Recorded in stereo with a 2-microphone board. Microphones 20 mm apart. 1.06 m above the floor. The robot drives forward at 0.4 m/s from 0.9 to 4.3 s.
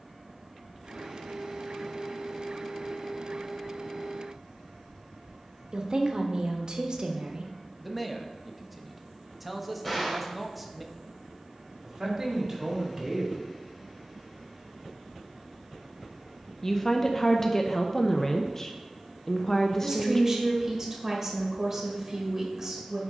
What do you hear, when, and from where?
5.7 s a woman speaking: 40° right (ahead or behind), 1.1 m
7.8 s a man speaking: 5° right (ahead or behind), 0.9 m
9.8 s a gunshot: 10° left (ahead or behind), 2.5 m
11.8 s a man speaking: 20° right (ahead or behind), 2.0 m
16.6 s a woman speaking: 20° left (ahead or behind), 0.6 m
19.8 s a woman speaking: 15° right (ahead or behind), 1.6 m